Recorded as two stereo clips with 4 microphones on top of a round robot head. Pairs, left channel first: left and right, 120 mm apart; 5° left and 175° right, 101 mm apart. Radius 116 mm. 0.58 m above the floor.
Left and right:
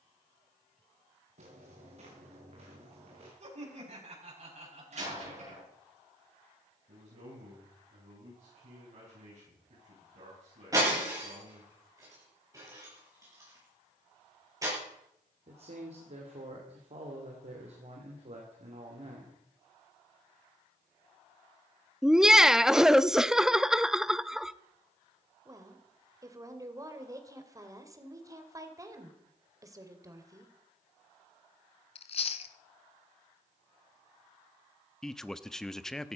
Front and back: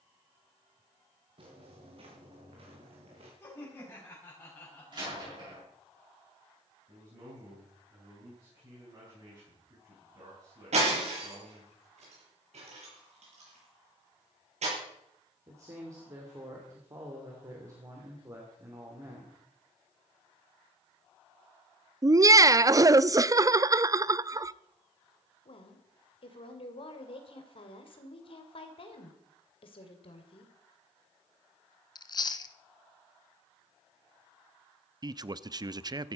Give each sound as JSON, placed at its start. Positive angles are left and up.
{"t": 1.4, "sound": "footsteps", "azimuth_deg": -130, "distance_m": 4.5}
{"t": 3.4, "sound": "laughter", "azimuth_deg": -65, "distance_m": 5.5}
{"t": 4.9, "sound": "a door slam", "azimuth_deg": -125, "distance_m": 8.0}
{"t": 6.9, "sound": "a man speaking", "azimuth_deg": -125, "distance_m": 6.0}
{"t": 10.7, "sound": "breaking glass", "azimuth_deg": -160, "distance_m": 7.5}
{"t": 15.5, "sound": "a man speaking", "azimuth_deg": -115, "distance_m": 3.0}
{"t": 22.0, "sound": "laughter", "azimuth_deg": -175, "distance_m": 0.6}
{"t": 25.4, "sound": "a woman speaking", "azimuth_deg": -30, "distance_m": 2.5}
{"t": 31.9, "sound": "chewing", "azimuth_deg": 50, "distance_m": 1.0}
{"t": 35.0, "sound": "a man speaking", "azimuth_deg": 170, "distance_m": 0.8}